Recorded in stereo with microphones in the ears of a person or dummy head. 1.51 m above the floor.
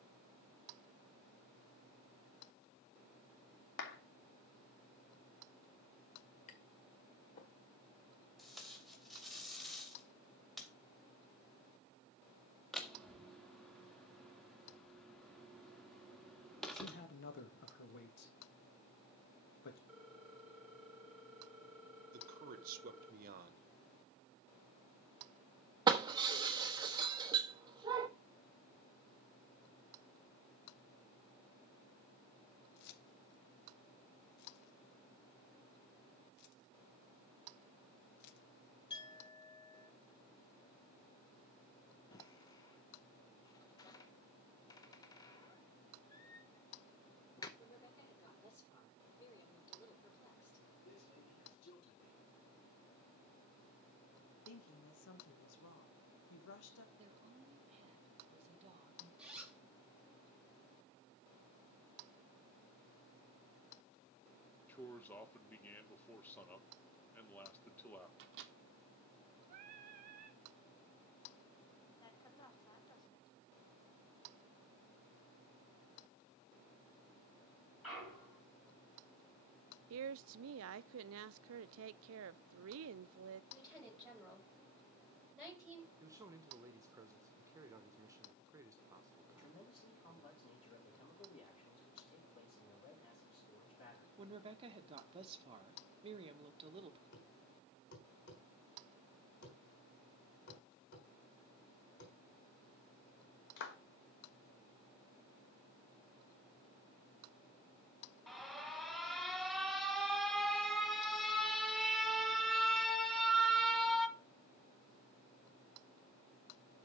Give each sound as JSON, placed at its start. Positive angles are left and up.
{"t": 3.8, "sound": "a clap", "side_deg": 60, "distance_m": 1.9}
{"t": 6.5, "sound": "tapping", "side_deg": 45, "distance_m": 1.6}
{"t": 8.4, "sound": "tape being pulled", "side_deg": 5, "distance_m": 2.5}
{"t": 12.7, "sound": "a door slam", "side_deg": 5, "distance_m": 1.6}
{"t": 16.7, "sound": "a man speaking", "side_deg": 60, "distance_m": 1.9}
{"t": 19.9, "sound": "a ringtone", "side_deg": 0, "distance_m": 2.5}
{"t": 22.1, "sound": "a man speaking", "side_deg": -50, "distance_m": 1.3}
{"t": 25.9, "sound": "breaking glass", "side_deg": -20, "distance_m": 1.1}
{"t": 32.8, "sound": "keys jangling", "side_deg": 60, "distance_m": 1.0}
{"t": 38.9, "sound": "a clink", "side_deg": 30, "distance_m": 4.0}
{"t": 42.1, "sound": "a door slam", "side_deg": 20, "distance_m": 0.8}
{"t": 47.6, "sound": "a woman speaking", "side_deg": 15, "distance_m": 5.0}
{"t": 50.8, "sound": "a man speaking", "side_deg": 55, "distance_m": 4.5}
{"t": 54.5, "sound": "a woman speaking", "side_deg": 80, "distance_m": 1.6}
{"t": 57.0, "sound": "a woman speaking", "side_deg": -35, "distance_m": 2.0}
{"t": 59.2, "sound": "a zipper", "side_deg": -5, "distance_m": 2.5}
{"t": 64.7, "sound": "a man speaking", "side_deg": 10, "distance_m": 1.5}
{"t": 68.2, "sound": "a microwave", "side_deg": -60, "distance_m": 0.9}
{"t": 69.5, "sound": "singing", "side_deg": -45, "distance_m": 1.0}
{"t": 72.0, "sound": "a woman speaking", "side_deg": 25, "distance_m": 1.9}
{"t": 77.8, "sound": "a clunk", "side_deg": 0, "distance_m": 6.5}
{"t": 79.9, "sound": "a woman speaking", "side_deg": -75, "distance_m": 0.6}
{"t": 83.5, "sound": "a woman speaking", "side_deg": 0, "distance_m": 7.0}
{"t": 86.0, "sound": "a man speaking", "side_deg": -15, "distance_m": 1.3}
{"t": 89.3, "sound": "a man speaking", "side_deg": 40, "distance_m": 4.5}
{"t": 94.2, "sound": "a woman speaking", "side_deg": -30, "distance_m": 1.5}
{"t": 97.1, "sound": "a thud", "side_deg": 60, "distance_m": 4.0}
{"t": 103.6, "sound": "a clap", "side_deg": 60, "distance_m": 1.4}
{"t": 108.3, "sound": "an alarm", "side_deg": 0, "distance_m": 1.2}